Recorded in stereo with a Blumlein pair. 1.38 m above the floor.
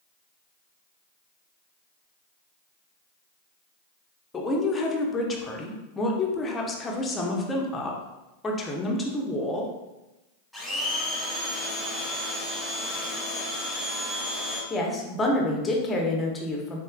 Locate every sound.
4.3 s a woman speaking: 15° left, 0.7 m
10.5 s a blender: straight ahead, 1.6 m
14.7 s a woman speaking: 15° left, 0.8 m